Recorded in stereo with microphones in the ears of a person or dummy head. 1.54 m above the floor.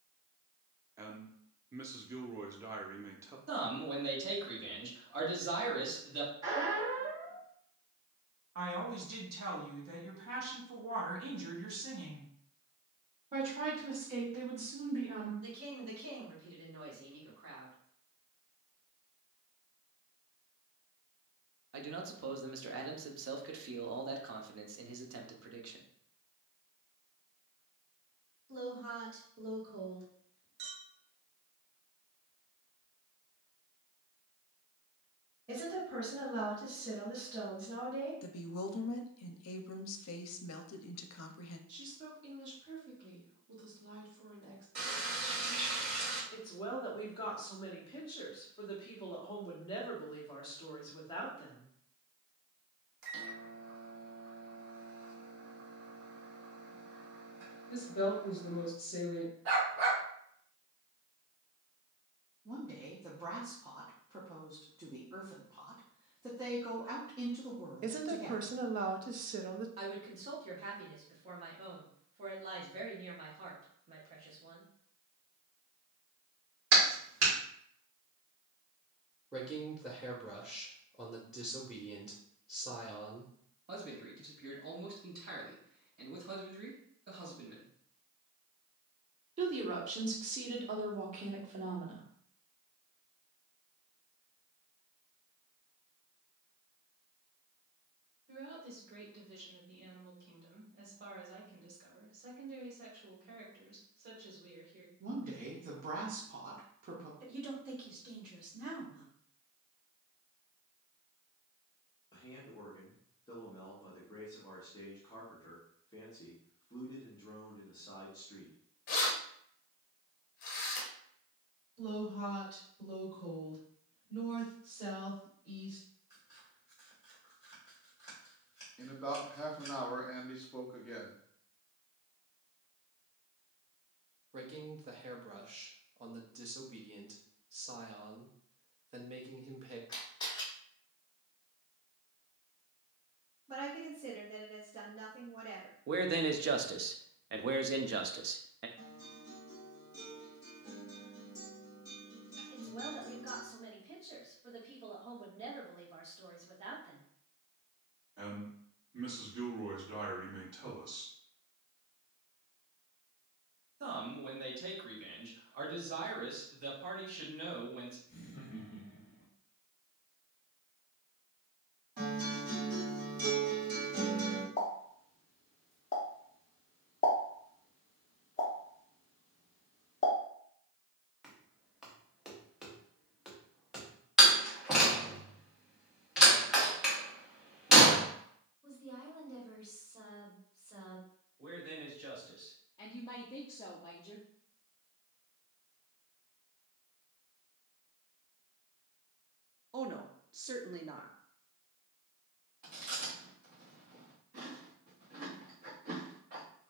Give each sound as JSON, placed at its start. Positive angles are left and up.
{"t": 1.0, "sound": "a man speaking", "side_deg": -20, "distance_m": 0.6}
{"t": 3.5, "sound": "a man speaking", "side_deg": -70, "distance_m": 2.0}
{"t": 6.4, "sound": "a squeak", "side_deg": -15, "distance_m": 1.6}
{"t": 8.6, "sound": "a woman speaking", "side_deg": -80, "distance_m": 1.6}
{"t": 13.3, "sound": "a woman speaking", "side_deg": -30, "distance_m": 1.1}
{"t": 15.4, "sound": "a woman speaking", "side_deg": -85, "distance_m": 1.9}
{"t": 21.7, "sound": "a man speaking", "side_deg": -75, "distance_m": 0.8}
{"t": 28.5, "sound": "a woman speaking", "side_deg": -75, "distance_m": 1.6}
{"t": 30.6, "sound": "a clink", "side_deg": -65, "distance_m": 1.2}
{"t": 35.5, "sound": "a woman speaking", "side_deg": -25, "distance_m": 1.7}
{"t": 38.2, "sound": "a woman speaking", "side_deg": 80, "distance_m": 0.5}
{"t": 41.7, "sound": "a woman speaking", "side_deg": -65, "distance_m": 1.7}
{"t": 44.8, "sound": "a running tap", "side_deg": -60, "distance_m": 1.9}
{"t": 46.3, "sound": "a woman speaking", "side_deg": 25, "distance_m": 1.1}
{"t": 53.0, "sound": "a microwave", "side_deg": -60, "distance_m": 0.9}
{"t": 57.7, "sound": "a woman speaking", "side_deg": 60, "distance_m": 0.8}
{"t": 59.5, "sound": "a dog barking", "side_deg": -60, "distance_m": 1.9}
{"t": 62.5, "sound": "a woman speaking", "side_deg": -15, "distance_m": 0.8}
{"t": 67.8, "sound": "a woman speaking", "side_deg": -45, "distance_m": 0.5}
{"t": 69.8, "sound": "a woman speaking", "side_deg": -30, "distance_m": 1.0}
{"t": 76.7, "sound": "a clap", "side_deg": -75, "distance_m": 1.9}
{"t": 79.3, "sound": "a man speaking", "side_deg": -5, "distance_m": 0.6}
{"t": 83.7, "sound": "a man speaking", "side_deg": -45, "distance_m": 1.8}
{"t": 89.4, "sound": "a woman speaking", "side_deg": -40, "distance_m": 1.2}
{"t": 98.3, "sound": "a woman speaking", "side_deg": -50, "distance_m": 1.6}
{"t": 105.0, "sound": "a woman speaking", "side_deg": -40, "distance_m": 0.8}
{"t": 107.2, "sound": "a woman speaking", "side_deg": -50, "distance_m": 1.8}
{"t": 112.1, "sound": "a man speaking", "side_deg": 25, "distance_m": 0.8}
{"t": 118.9, "sound": "keys jangling", "side_deg": 55, "distance_m": 0.7}
{"t": 121.8, "sound": "a woman speaking", "side_deg": -45, "distance_m": 2.0}
{"t": 126.1, "sound": "scissors", "side_deg": -15, "distance_m": 1.6}
{"t": 128.8, "sound": "a man speaking", "side_deg": 5, "distance_m": 0.9}
{"t": 134.3, "sound": "a man speaking", "side_deg": -35, "distance_m": 0.7}
{"t": 139.9, "sound": "a camera shutter", "side_deg": 25, "distance_m": 1.1}
{"t": 143.5, "sound": "a woman speaking", "side_deg": -20, "distance_m": 1.3}
{"t": 145.9, "sound": "a man speaking", "side_deg": -50, "distance_m": 0.5}
{"t": 148.8, "sound": "a guitar", "side_deg": -10, "distance_m": 1.4}
{"t": 152.5, "sound": "a woman speaking", "side_deg": -30, "distance_m": 1.4}
{"t": 158.2, "sound": "a man speaking", "side_deg": -70, "distance_m": 2.0}
{"t": 163.8, "sound": "a man speaking", "side_deg": -45, "distance_m": 1.2}
{"t": 168.1, "sound": "laughter", "side_deg": 60, "distance_m": 0.9}
{"t": 172.0, "sound": "a guitar", "side_deg": -45, "distance_m": 1.7}
{"t": 174.6, "sound": "a pop", "side_deg": 40, "distance_m": 0.7}
{"t": 181.2, "sound": "knocking", "side_deg": 0, "distance_m": 0.7}
{"t": 184.2, "sound": "a door slam", "side_deg": 0, "distance_m": 1.1}
{"t": 188.6, "sound": "a woman speaking", "side_deg": -15, "distance_m": 1.8}
{"t": 191.4, "sound": "a man speaking", "side_deg": -50, "distance_m": 2.0}
{"t": 192.8, "sound": "a woman speaking", "side_deg": 25, "distance_m": 0.5}
{"t": 199.7, "sound": "a woman speaking", "side_deg": -25, "distance_m": 0.5}
{"t": 202.6, "sound": "chewing", "side_deg": -45, "distance_m": 1.5}